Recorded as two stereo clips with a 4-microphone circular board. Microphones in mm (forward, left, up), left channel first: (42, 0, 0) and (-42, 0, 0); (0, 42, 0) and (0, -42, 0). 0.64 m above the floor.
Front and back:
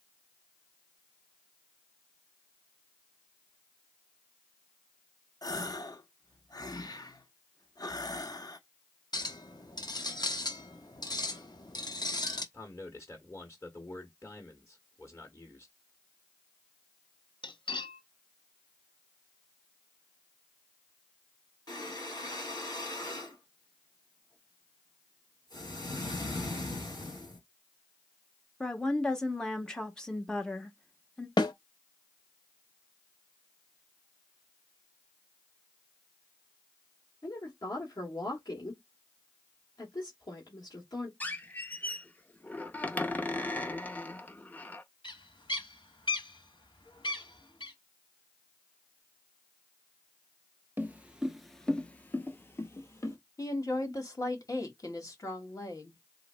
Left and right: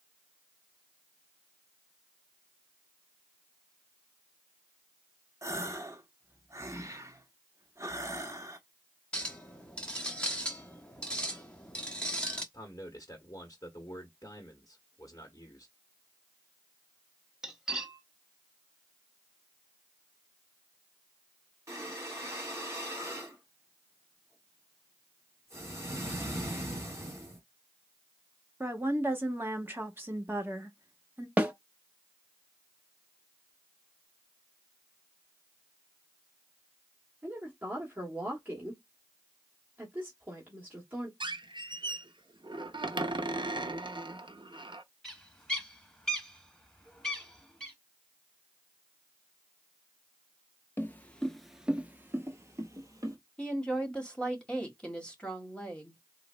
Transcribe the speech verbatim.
Tom noticed at once that the word diamonds was not used. Fry one dozen lamb chops in butter and I never thought of her walking. At this point, Mister Thorn... He enjoyed the slight ache in his strong leg.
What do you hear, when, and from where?
5.4 s a gasp: 40° right, 0.7 m
9.1 s a clink: 15° left, 0.8 m
12.5 s a man speaking: 55° left, 0.9 m
17.4 s cutlery clinking: 5° right, 0.7 m
21.7 s breathing: 35° right, 2 m
28.6 s a woman speaking: 70° right, 0.9 m
31.4 s a snare drum: 25° right, 0.7 m
37.2 s a woman speaking: 25° right, 1.5 m
41.2 s a squeak: 70° right, 0.5 m
45.0 s a bird: 5° left, 1.3 m
50.8 s footsteps: 135° left, 0.7 m; by 53.2 s 50° right, 1.2 m
53.4 s a woman speaking: 20° left, 1.4 m